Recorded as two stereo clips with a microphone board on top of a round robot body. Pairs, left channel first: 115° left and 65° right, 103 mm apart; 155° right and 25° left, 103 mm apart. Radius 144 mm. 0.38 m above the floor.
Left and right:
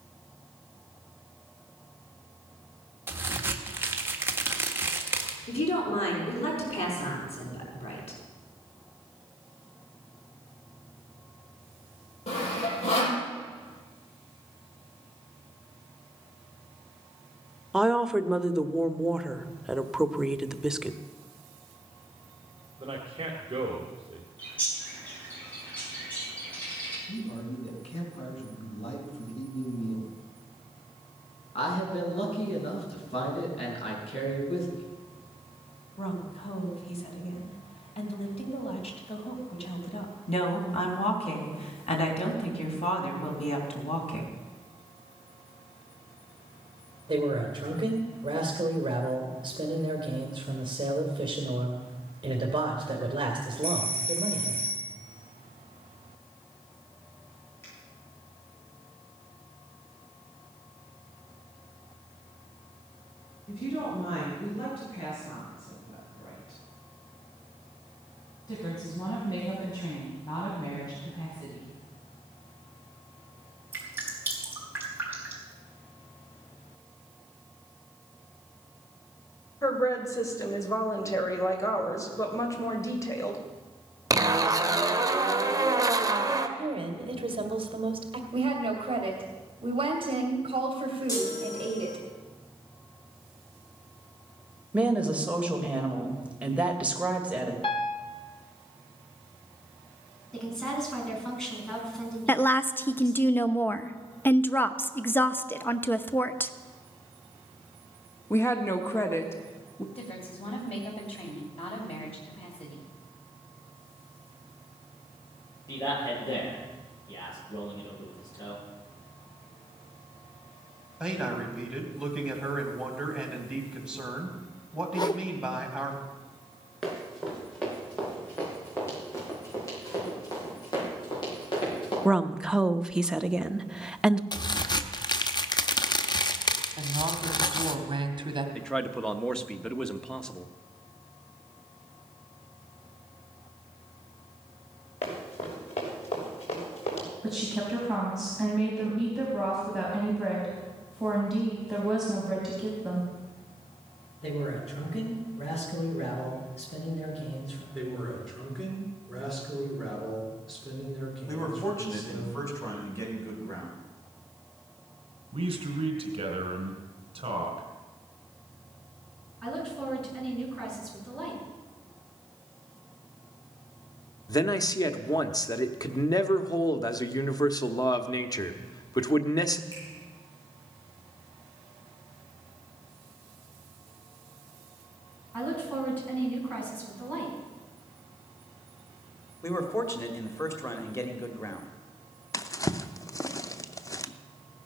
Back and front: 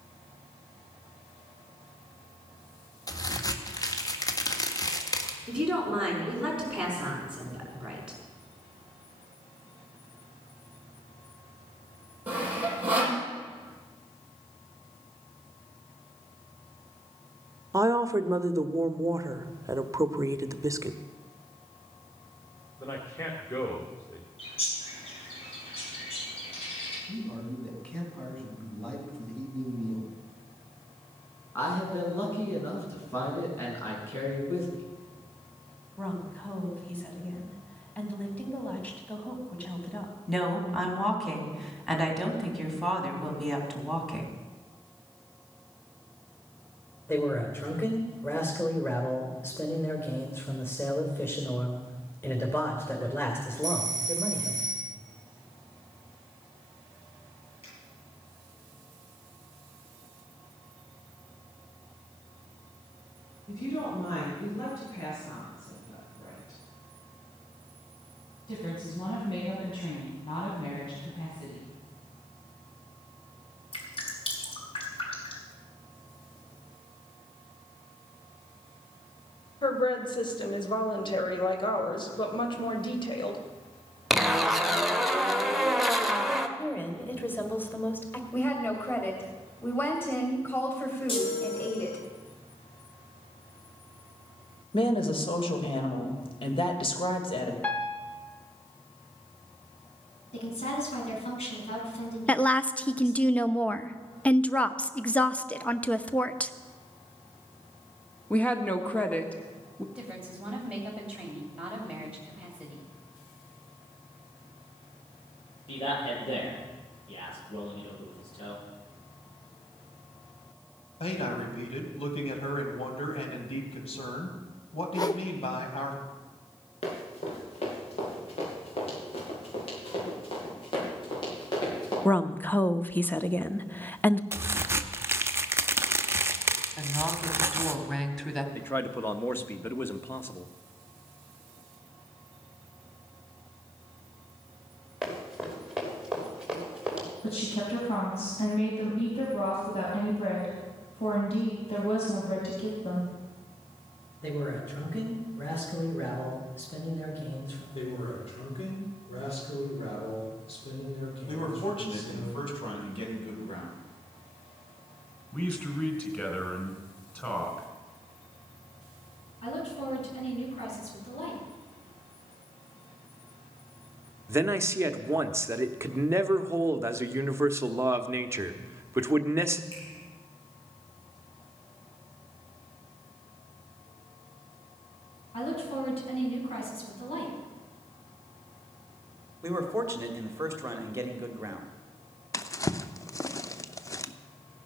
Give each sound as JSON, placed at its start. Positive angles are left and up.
{"t": 3.1, "sound": "a crack", "azimuth_deg": -125, "distance_m": 1.7}
{"t": 5.5, "sound": "a woman speaking", "azimuth_deg": 100, "distance_m": 6.0}
{"t": 12.3, "sound": "sawing", "azimuth_deg": 95, "distance_m": 5.5}
{"t": 17.7, "sound": "a woman speaking", "azimuth_deg": 10, "distance_m": 1.0}
{"t": 22.8, "sound": "a man speaking", "azimuth_deg": -100, "distance_m": 2.0}
{"t": 24.4, "sound": "a bird", "azimuth_deg": -170, "distance_m": 6.0}
{"t": 27.1, "sound": "a man speaking", "azimuth_deg": 120, "distance_m": 4.0}
{"t": 31.6, "sound": "a man speaking", "azimuth_deg": 135, "distance_m": 5.0}
{"t": 36.0, "sound": "a woman speaking", "azimuth_deg": 125, "distance_m": 3.0}
{"t": 40.3, "sound": "a woman speaking", "azimuth_deg": 115, "distance_m": 3.5}
{"t": 47.1, "sound": "a man speaking", "azimuth_deg": -95, "distance_m": 2.5}
{"t": 53.6, "sound": "a doorbell", "azimuth_deg": 55, "distance_m": 1.6}
{"t": 57.6, "sound": "a finger snap", "azimuth_deg": 180, "distance_m": 9.0}
{"t": 63.5, "sound": "a woman speaking", "azimuth_deg": 145, "distance_m": 9.0}
{"t": 68.5, "sound": "a woman speaking", "azimuth_deg": 160, "distance_m": 3.5}
{"t": 73.7, "sound": "dripping", "azimuth_deg": -135, "distance_m": 4.5}
{"t": 79.6, "sound": "a woman speaking", "azimuth_deg": 170, "distance_m": 3.0}
{"t": 84.1, "sound": "a zipper", "azimuth_deg": -65, "distance_m": 1.5}
{"t": 86.6, "sound": "a woman speaking", "azimuth_deg": -90, "distance_m": 2.0}
{"t": 88.3, "sound": "a woman speaking", "azimuth_deg": -90, "distance_m": 3.0}
{"t": 91.1, "sound": "a chime", "azimuth_deg": 165, "distance_m": 5.5}
{"t": 94.7, "sound": "a woman speaking", "azimuth_deg": -145, "distance_m": 2.5}
{"t": 97.6, "sound": "a piano", "azimuth_deg": 130, "distance_m": 1.9}
{"t": 100.3, "sound": "a woman speaking", "azimuth_deg": -160, "distance_m": 5.0}
{"t": 102.3, "sound": "a woman speaking", "azimuth_deg": 145, "distance_m": 0.9}
{"t": 108.3, "sound": "a woman speaking", "azimuth_deg": 145, "distance_m": 1.4}
{"t": 110.0, "sound": "a woman speaking", "azimuth_deg": 100, "distance_m": 3.0}
{"t": 115.7, "sound": "a man speaking", "azimuth_deg": 170, "distance_m": 9.5}
{"t": 121.0, "sound": "a man speaking", "azimuth_deg": -150, "distance_m": 3.0}
{"t": 124.9, "sound": "a whoosh", "azimuth_deg": 155, "distance_m": 0.9}
{"t": 126.8, "sound": "running footsteps", "azimuth_deg": -160, "distance_m": 9.0}
{"t": 132.1, "sound": "a woman speaking", "azimuth_deg": -135, "distance_m": 0.9}
{"t": 134.3, "sound": "a crack", "azimuth_deg": 80, "distance_m": 0.9}
{"t": 136.8, "sound": "a woman speaking", "azimuth_deg": -75, "distance_m": 1.9}
{"t": 138.6, "sound": "a man speaking", "azimuth_deg": -175, "distance_m": 1.2}
{"t": 145.0, "sound": "running footsteps", "azimuth_deg": 110, "distance_m": 6.5}
{"t": 147.2, "sound": "a woman speaking", "azimuth_deg": -155, "distance_m": 4.0}
{"t": 154.2, "sound": "a man speaking", "azimuth_deg": 135, "distance_m": 7.0}
{"t": 157.7, "sound": "a man speaking", "azimuth_deg": -160, "distance_m": 7.5}
{"t": 161.3, "sound": "a man speaking", "azimuth_deg": 175, "distance_m": 3.5}
{"t": 165.3, "sound": "a man speaking", "azimuth_deg": -85, "distance_m": 3.0}
{"t": 169.4, "sound": "a woman speaking", "azimuth_deg": -165, "distance_m": 8.0}
{"t": 174.3, "sound": "a man speaking", "azimuth_deg": 75, "distance_m": 1.1}
{"t": 179.7, "sound": "a finger snap", "azimuth_deg": 160, "distance_m": 8.0}
{"t": 185.3, "sound": "a woman speaking", "azimuth_deg": -175, "distance_m": 5.5}
{"t": 189.4, "sound": "a man speaking", "azimuth_deg": 65, "distance_m": 1.8}
{"t": 192.3, "sound": "a drawer", "azimuth_deg": 155, "distance_m": 0.8}